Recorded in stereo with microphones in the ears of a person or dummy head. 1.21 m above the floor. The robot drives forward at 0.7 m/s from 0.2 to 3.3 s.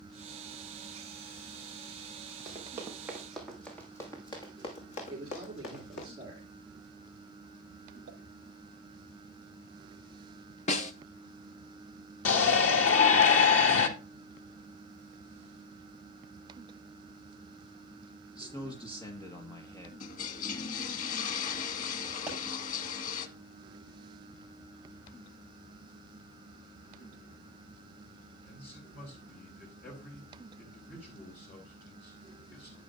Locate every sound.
2.5 s running footsteps: 20° right (ahead or behind), 3 m; by 6.1 s 65° left (ahead or behind), 3.5 m
5.1 s a man speaking: 25° right (ahead or behind), 2.5 m
8.1 s a pop: 65° right (ahead or behind), 1.7 m
10.7 s a snare drum: 35° left (ahead or behind), 0.8 m
12.2 s a shout: 75° left (ahead or behind), 2.5 m
18.4 s a man speaking: 20° left (ahead or behind), 1.6 m
20.0 s a toilet flushing: 45° left (ahead or behind), 1.6 m
22.3 s a pop: centre (ahead or behind), 8 m
28.4 s a man speaking: 60° left (ahead or behind), 9 m